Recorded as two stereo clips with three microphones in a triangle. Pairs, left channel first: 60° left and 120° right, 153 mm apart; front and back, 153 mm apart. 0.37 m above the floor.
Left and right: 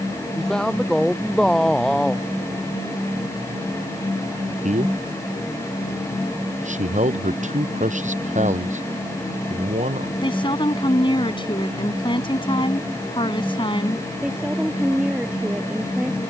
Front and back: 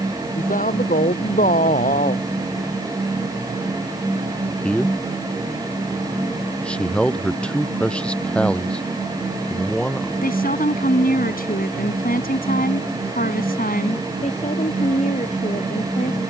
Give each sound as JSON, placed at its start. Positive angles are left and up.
{"t": 0.4, "sound": "a man speaking", "azimuth_deg": -25}
{"t": 4.6, "sound": "a man speaking", "azimuth_deg": -85}
{"t": 10.2, "sound": "a woman speaking", "azimuth_deg": 5}
{"t": 14.2, "sound": "a woman speaking", "azimuth_deg": -35}